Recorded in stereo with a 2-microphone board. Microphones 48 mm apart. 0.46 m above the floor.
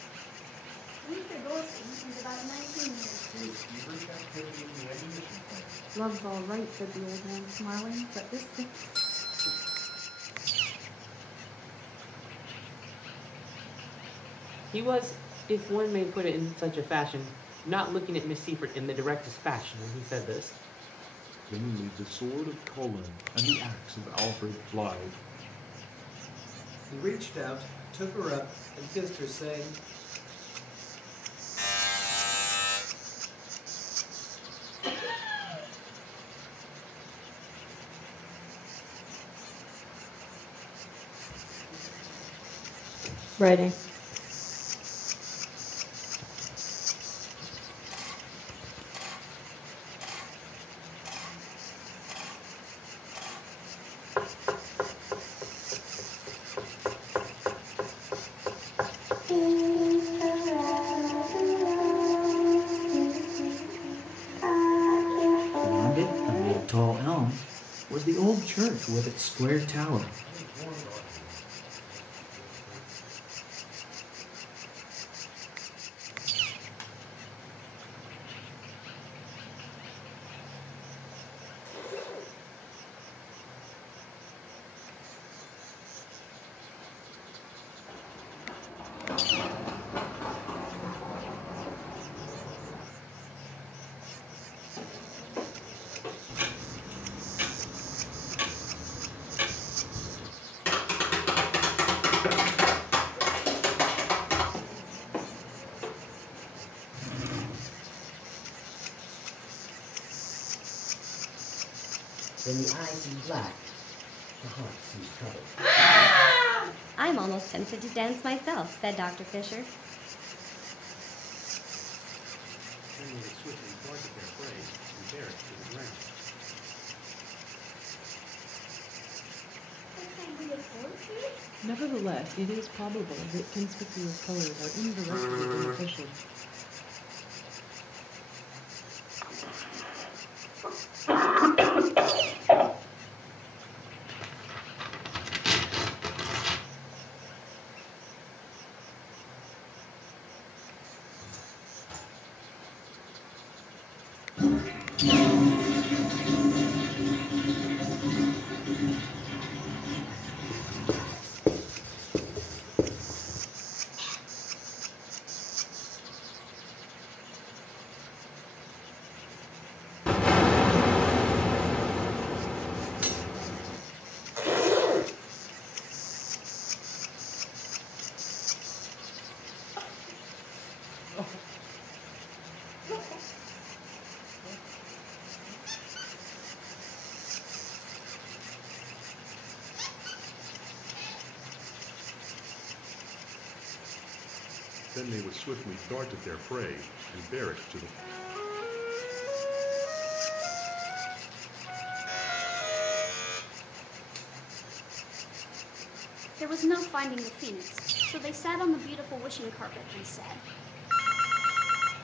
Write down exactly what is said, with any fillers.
Reproducing in about nineteen minutes. Hey, feverish activity in the ammunition place. Love's all right, said the old man, smiling, but this thing... He was, if one may put it in such a fashion, not looking at Miss Seyffert in the directest fashion when he said this. Bring me the sword of Cullen and the axe of Alfred Blythe. He reached out, took her up, and kissed her, saying, Writing. Tall elm was the old church with its square tower. When the eye sees black, the heart sees trouble. I'm almost tempted to dance myself, said Doctor Fisher. Then they swiftly darted their prey and perished to the ground. But can we afford to? Nevertheless, it is probable that conspicuous colors are indirectly beneficial. No. No. No. Then they would swiftly dart at their prey and bear it to the... There was no finding the phoenix, so they sat on the beautiful wishing carpet and said...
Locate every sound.
1.0 s a woman speaking: 75° left (ahead or behind), 4 m
3.3 s a man speaking: 65° left (ahead or behind), 2 m
6.0 s a woman speaking: 30° right (ahead or behind), 0.9 m
8.7 s a doorbell: 15° left (ahead or behind), 1.6 m
14.7 s a man speaking: 25° right (ahead or behind), 0.9 m
21.5 s a man speaking: 20° right (ahead or behind), 0.8 m
24.2 s cutlery clinking: 45° right (ahead or behind), 1.0 m
26.9 s a man speaking: 10° left (ahead or behind), 2 m
31.6 s a buzzer: 75° left (ahead or behind), 5 m
34.8 s laughter: 70° left (ahead or behind), 4.5 m
41.3 s writing: 20° left (ahead or behind), 0.8 m
47.9 s a camera shutter: 10° right (ahead or behind), 1.9 m
54.2 s knocking: 40° right (ahead or behind), 0.9 m
59.3 s singing: 20° left (ahead or behind), 2.5 m
65.6 s a man speaking: 30° right (ahead or behind), 0.9 m
70.2 s a man speaking: 50° left (ahead or behind), 4.5 m
76.8 s a ringtone: 70° left (ahead or behind), 1.4 m
81.7 s a zipper: 50° left (ahead or behind), 0.9 m
87.9 s running footsteps: 35° left (ahead or behind), 2.0 m; by 92.8 s 65° left (ahead or behind), 4.5 m
94.8 s footsteps: 85° left, 5.5 m
96.3 s ticking: 40° right (ahead or behind), 1.1 m
100.7 s tapping: 45° left (ahead or behind), 3.5 m
104.5 s footsteps: 15° left (ahead or behind), 1.5 m; by 106.7 s 45° left (ahead or behind), 4 m
106.9 s a drawer: 65° right (ahead or behind), 0.7 m
112.5 s a man speaking: 10° left (ahead or behind), 1.6 m
115.6 s a scream: 35° left (ahead or behind), 4.5 m
117.0 s a woman speaking: 10° left (ahead or behind), 0.7 m
123.0 s a man speaking: 15° right (ahead or behind), 1.4 m
130.0 s a woman speaking: 50° left (ahead or behind), 2.5 m
131.6 s a woman speaking: 5° left (ahead or behind), 0.8 m
135.1 s typing on a keyboard: 10° left (ahead or behind), 2.5 m
139.2 s a cough: 25° right (ahead or behind), 1.9 m
144.1 s tearing paper: 5° right (ahead or behind), 0.9 m
151.1 s a cupboard door: 40° left (ahead or behind), 2.5 m
154.4 s a toilet flushing: 30° left (ahead or behind), 3.5 m
160.5 s writing: 40° left (ahead or behind), 0.9 m
164.0 s whispering: 10° left (ahead or behind), 2 m
170.1 s an explosion: 20° left (ahead or behind), 1.0 m
173.0 s cutlery clinking: 35° right (ahead or behind), 0.5 m
174.4 s a zipper: 55° right (ahead or behind), 0.9 m
179.8 s crying: 60° left (ahead or behind), 0.9 m
185.7 s a squeak: 10° left (ahead or behind), 1.3 m
190.9 s a cat meowing: 65° left (ahead or behind), 3.5 m
194.9 s a man speaking: 15° right (ahead or behind), 0.8 m
198.0 s a flute: 5° right (ahead or behind), 0.6 m
202.1 s a buzzer: 55° left (ahead or behind), 4.5 m
204.2 s a finger snap: 25° left (ahead or behind), 1.2 m
206.4 s a woman speaking: 5° left (ahead or behind), 0.9 m
210.9 s a phone ringing: centre (ahead or behind), 0.5 m